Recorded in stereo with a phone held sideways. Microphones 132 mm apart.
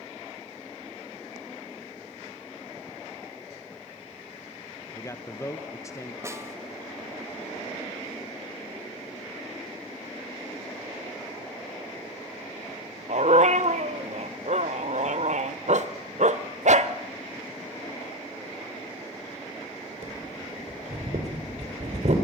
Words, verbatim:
We got the vote extended.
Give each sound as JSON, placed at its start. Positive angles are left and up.
{"t": 4.9, "sound": "a man speaking", "side_deg": 20, "distance_m": 1.0}
{"t": 6.2, "sound": "a snare drum", "side_deg": -20, "distance_m": 1.8}
{"t": 13.1, "sound": "a dog barking", "side_deg": -65, "distance_m": 1.0}
{"t": 20.0, "sound": "breathing", "side_deg": -60, "distance_m": 3.5}